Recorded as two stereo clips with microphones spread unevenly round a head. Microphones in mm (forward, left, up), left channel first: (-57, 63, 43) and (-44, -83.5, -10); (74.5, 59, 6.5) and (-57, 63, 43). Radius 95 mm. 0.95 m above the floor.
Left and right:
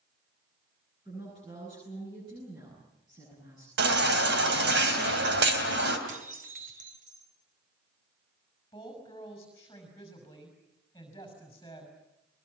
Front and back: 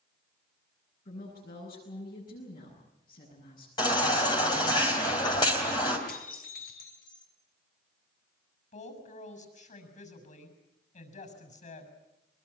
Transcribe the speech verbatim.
"Promote those whom you do know," said the master. Both girls shrank visibly, and Destin said,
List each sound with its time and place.
1.1 s a woman speaking: 20° right, 10 m
3.8 s a baby crying: 75° right, 3 m
6.1 s dishes clattering: 35° right, 3 m
8.7 s a woman speaking: 20° left, 6.5 m